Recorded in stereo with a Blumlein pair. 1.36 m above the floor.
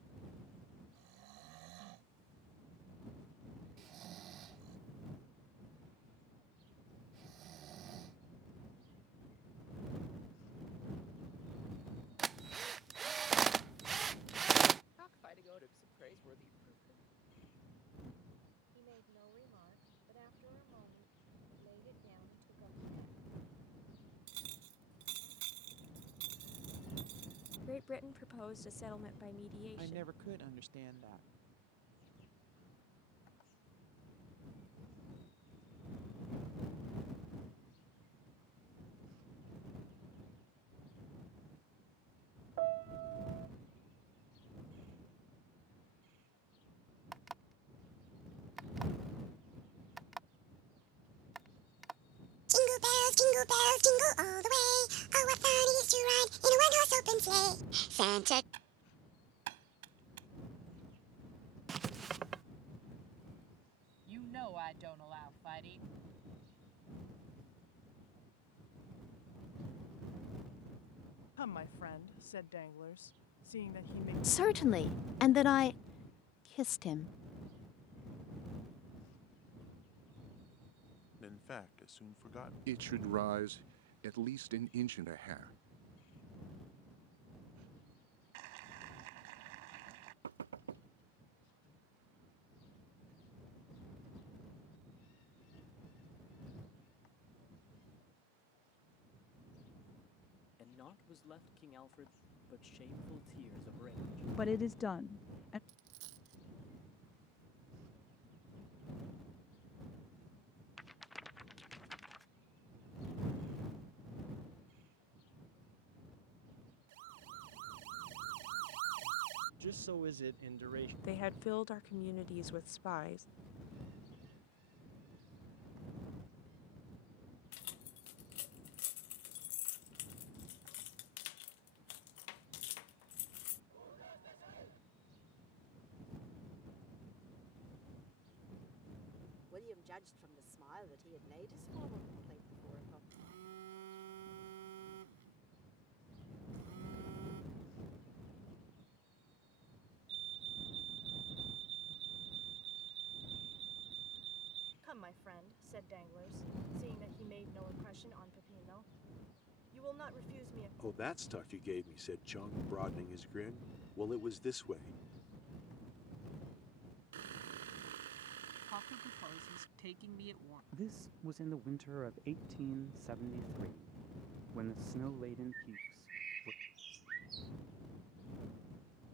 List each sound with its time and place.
0.9 s snoring: 45° right
3.8 s snoring: 30° right
12.2 s a drill: 20° right
15.0 s a woman speaking: 30° left
18.7 s a woman speaking: 60° right
24.3 s a clink: 45° right
27.7 s a woman speaking: 15° left
29.8 s a woman speaking: 50° right
42.6 s a piano: 50° right
47.1 s an alarm clock: 10° right
52.5 s singing: 40° right
58.5 s typing on a keyboard: 50° right
61.7 s writing: 20° right
64.1 s a woman speaking: 40° right
71.4 s a woman speaking: 65° left
74.2 s a woman speaking: 30° left
81.2 s a man speaking: 20° left
82.7 s a man speaking: 55° right
88.3 s a clap: 45° right
90.2 s knocking: 70° right
100.6 s a man speaking: 25° left
104.4 s a woman speaking: 15° left
105.7 s a dropped coin: 45° right
110.8 s a rattle: 5° left
116.9 s a siren: 50° right
119.6 s a man speaking: 70° right
121.0 s a woman speaking: 50° left
127.5 s keys jangling: 50° left
133.7 s a shout: 70° right
139.5 s a woman speaking: 10° right
143.1 s a phone buzzing: 60° right
150.1 s a fire alarm: 35° right
154.8 s a woman speaking: 25° right
160.8 s a man speaking: 15° left
167.1 s sawing: 60° right
168.7 s a woman speaking: 50° right
170.7 s a man speaking: 30° right
175.5 s a bird: 20° right